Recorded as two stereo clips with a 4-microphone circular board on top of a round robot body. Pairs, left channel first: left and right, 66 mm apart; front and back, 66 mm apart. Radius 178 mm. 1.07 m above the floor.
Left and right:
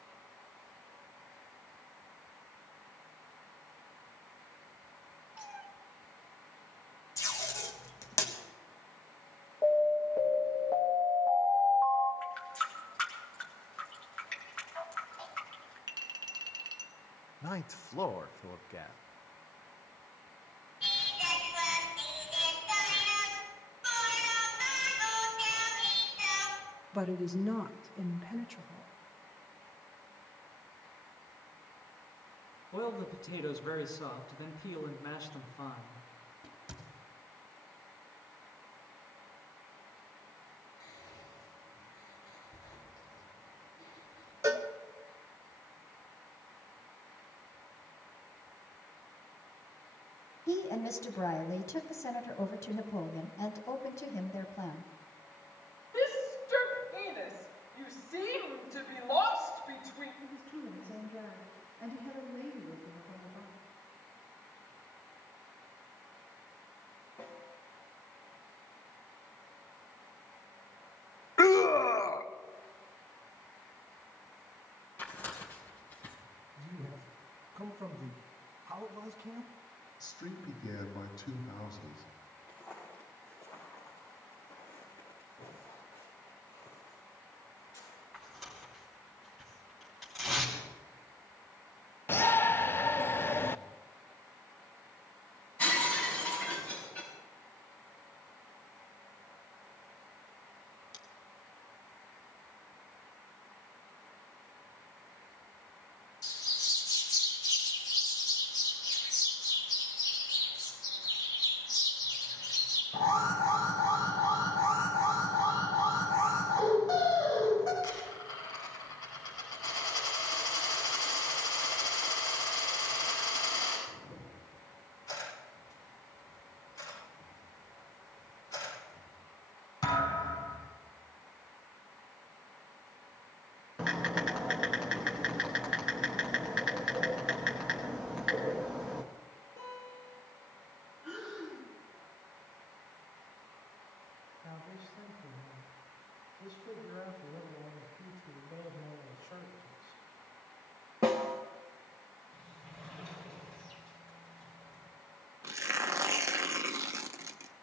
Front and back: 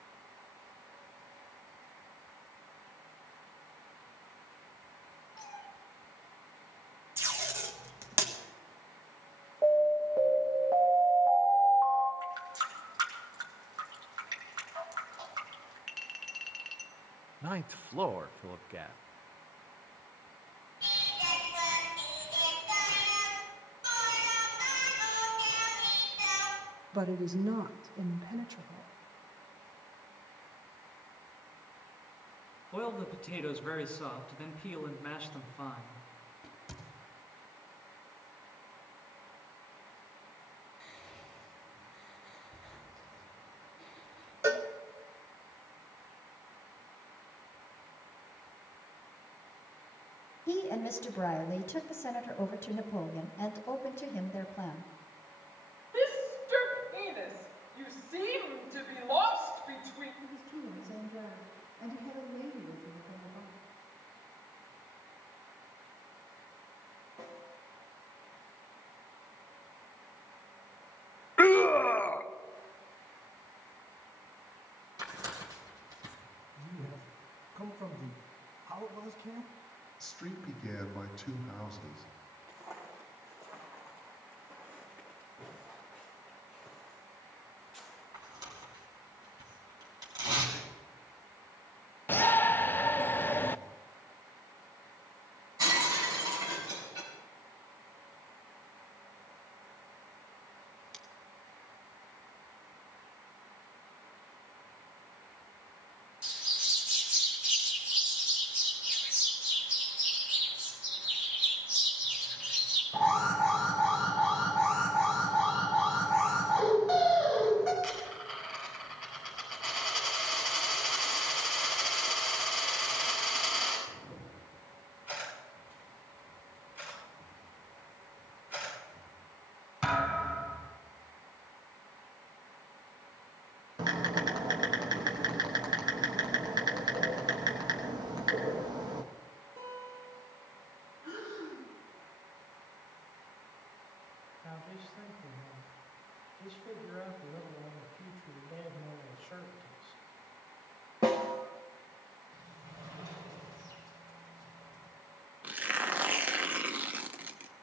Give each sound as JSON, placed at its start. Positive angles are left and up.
{"t": 5.4, "sound": "a cat meowing", "azimuth_deg": -30, "distance_m": 0.7}
{"t": 7.2, "sound": "tape being pulled", "azimuth_deg": 125, "distance_m": 1.5}
{"t": 9.6, "sound": "an alarm", "azimuth_deg": 125, "distance_m": 2.5}
{"t": 12.2, "sound": "a running tap", "azimuth_deg": 165, "distance_m": 1.2}
{"t": 15.9, "sound": "a clink", "azimuth_deg": -90, "distance_m": 0.5}
{"t": 17.4, "sound": "a man speaking", "azimuth_deg": 120, "distance_m": 0.5}
{"t": 20.8, "sound": "singing", "azimuth_deg": -175, "distance_m": 6.0}
{"t": 26.9, "sound": "a woman speaking", "azimuth_deg": 180, "distance_m": 1.0}
{"t": 32.7, "sound": "a man speaking", "azimuth_deg": 75, "distance_m": 2.0}
{"t": 36.4, "sound": "a crack", "azimuth_deg": -95, "distance_m": 1.1}
{"t": 40.8, "sound": "whispering", "azimuth_deg": 90, "distance_m": 3.0}
{"t": 44.4, "sound": "a cowbell", "azimuth_deg": -135, "distance_m": 1.1}
{"t": 50.5, "sound": "a woman speaking", "azimuth_deg": 65, "distance_m": 1.5}
{"t": 55.9, "sound": "a shout", "azimuth_deg": 125, "distance_m": 5.5}
{"t": 60.2, "sound": "a woman speaking", "azimuth_deg": 155, "distance_m": 6.0}
{"t": 67.2, "sound": "a snare drum", "azimuth_deg": 150, "distance_m": 2.5}
{"t": 71.4, "sound": "a scream", "azimuth_deg": 60, "distance_m": 1.0}
{"t": 75.0, "sound": "tearing paper", "azimuth_deg": 150, "distance_m": 2.5}
{"t": 76.6, "sound": "a man speaking", "azimuth_deg": -135, "distance_m": 1.6}
{"t": 80.0, "sound": "a man speaking", "azimuth_deg": 85, "distance_m": 3.0}
{"t": 82.5, "sound": "footsteps", "azimuth_deg": 150, "distance_m": 4.5}
{"t": 88.1, "sound": "tearing paper", "azimuth_deg": 180, "distance_m": 3.0}
{"t": 92.1, "sound": "a shout", "azimuth_deg": 50, "distance_m": 0.7}
{"t": 95.6, "sound": "breaking glass", "azimuth_deg": 160, "distance_m": 5.5}
{"t": 100.9, "sound": "scissors", "azimuth_deg": 80, "distance_m": 0.6}
{"t": 106.2, "sound": "a bird", "azimuth_deg": 100, "distance_m": 3.5}
{"t": 112.9, "sound": "an alarm", "azimuth_deg": 100, "distance_m": 5.5}
{"t": 117.8, "sound": "a dropped coin", "azimuth_deg": 100, "distance_m": 6.5}
{"t": 123.9, "sound": "a camera shutter", "azimuth_deg": 120, "distance_m": 9.5}
{"t": 129.8, "sound": "a thud", "azimuth_deg": 105, "distance_m": 6.0}
{"t": 133.8, "sound": "typing on a keyboard", "azimuth_deg": -170, "distance_m": 1.1}
{"t": 139.6, "sound": "a guitar", "azimuth_deg": 135, "distance_m": 7.5}
{"t": 141.0, "sound": "breathing", "azimuth_deg": -165, "distance_m": 4.0}
{"t": 144.4, "sound": "a man speaking", "azimuth_deg": 95, "distance_m": 4.0}
{"t": 151.0, "sound": "a snare drum", "azimuth_deg": -140, "distance_m": 0.8}
{"t": 152.3, "sound": "a sliding door", "azimuth_deg": 170, "distance_m": 6.0}
{"t": 155.4, "sound": "tearing paper", "azimuth_deg": -120, "distance_m": 0.8}